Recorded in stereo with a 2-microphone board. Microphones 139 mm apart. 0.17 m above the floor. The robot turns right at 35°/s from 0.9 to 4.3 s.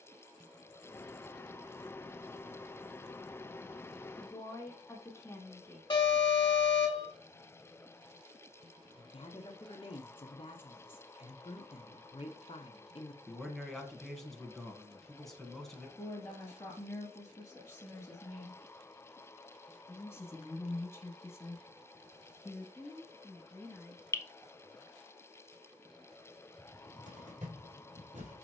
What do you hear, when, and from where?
4.2 s a woman speaking: 20° left (ahead or behind), 1.5 m
5.9 s an alarm: 35° left (ahead or behind), 2.5 m
9.0 s a woman speaking: 40° left (ahead or behind), 1.3 m
13.3 s a man speaking: centre (ahead or behind), 1.3 m
16.0 s a woman speaking: 20° left (ahead or behind), 2 m
19.9 s a woman speaking: 20° left (ahead or behind), 1.0 m
22.8 s a woman speaking: 15° left (ahead or behind), 1.2 m
24.1 s dripping: 20° left (ahead or behind), 0.6 m
26.6 s a cupboard door: 65° right (ahead or behind), 3 m